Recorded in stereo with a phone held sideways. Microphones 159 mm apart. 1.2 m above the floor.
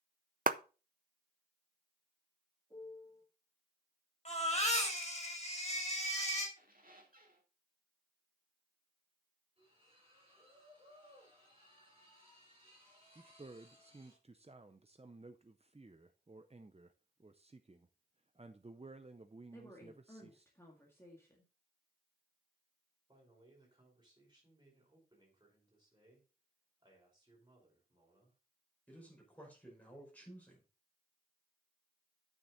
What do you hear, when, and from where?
0.5 s a clap: 60° right (ahead or behind), 0.5 m
2.7 s a piano: 20° left (ahead or behind), 2.5 m
4.2 s a baby crying: 40° left (ahead or behind), 4.5 m
6.6 s a squeak: 60° right (ahead or behind), 1.9 m
9.6 s a splash: 35° right (ahead or behind), 5 m
13.2 s a man speaking: 40° right (ahead or behind), 0.5 m
19.5 s a woman speaking: 15° left (ahead or behind), 2 m
23.1 s a man speaking: 25° right (ahead or behind), 5.5 m
28.9 s a man speaking: 10° left (ahead or behind), 5 m